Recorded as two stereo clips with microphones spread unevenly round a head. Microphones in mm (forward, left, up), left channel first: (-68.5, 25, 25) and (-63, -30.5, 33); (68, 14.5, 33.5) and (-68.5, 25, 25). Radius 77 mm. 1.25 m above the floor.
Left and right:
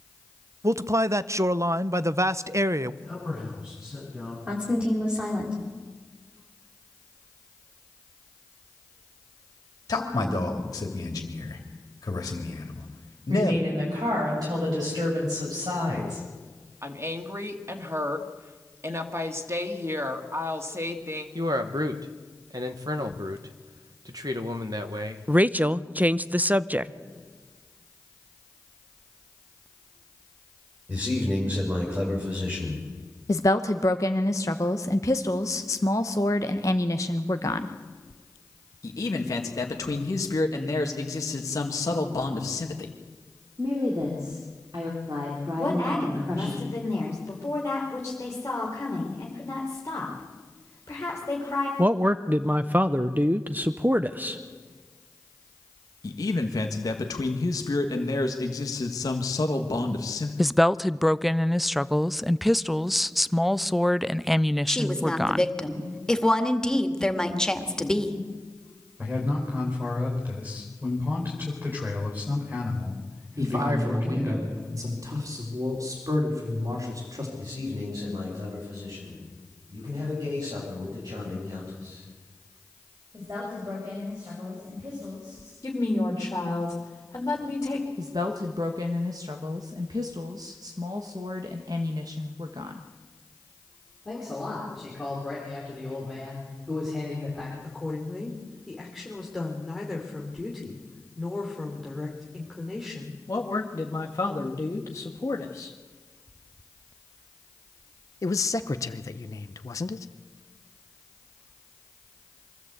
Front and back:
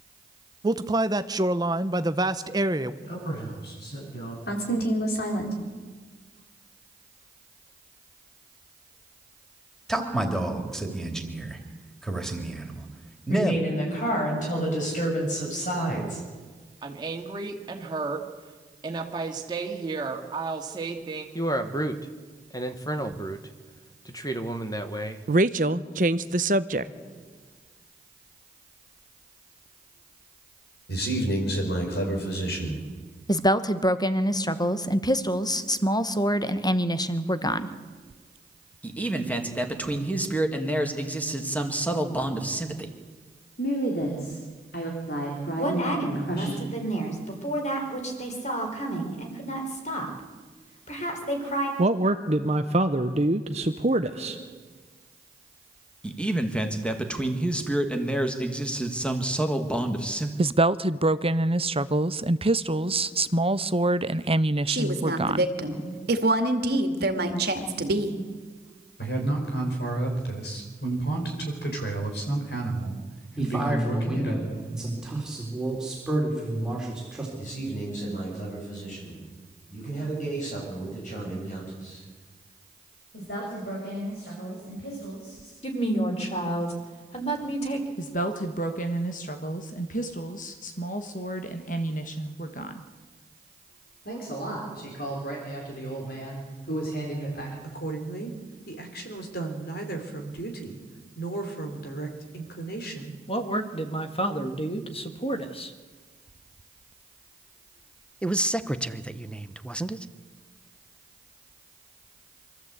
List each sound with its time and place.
0.6 s a man speaking: 120° right, 0.7 m
3.0 s a man speaking: straight ahead, 10 m
4.5 s a woman speaking: 5° right, 4.5 m
9.9 s a man speaking: 80° left, 3 m
13.3 s a woman speaking: 45° right, 7 m
16.8 s a woman speaking: 120° right, 2 m
21.4 s a man speaking: 70° right, 1.3 m
25.3 s a woman speaking: 145° right, 0.6 m
30.9 s a man speaking: 10° right, 5 m
33.3 s a woman speaking: 60° left, 1.0 m
38.8 s a man speaking: 75° left, 2.5 m
43.6 s a woman speaking: 30° right, 3 m
45.6 s a woman speaking: 35° left, 4.5 m
51.8 s a man speaking: 145° right, 0.7 m
56.0 s a man speaking: 80° left, 1.5 m
60.4 s a woman speaking: straight behind, 0.6 m
64.7 s a woman speaking: 175° left, 2 m
69.0 s a man speaking: 10° right, 4.5 m
73.4 s a man speaking: 100° right, 4 m
77.4 s a man speaking: 45° right, 8.5 m
83.1 s a woman speaking: 25° right, 7 m
85.6 s a woman speaking: 40° left, 4.5 m
88.0 s a woman speaking: 45° right, 1.3 m
94.0 s a man speaking: 5° left, 5 m
97.6 s a woman speaking: 5° left, 3 m
103.3 s a man speaking: 45° left, 1.8 m
108.2 s a man speaking: 80° left, 0.9 m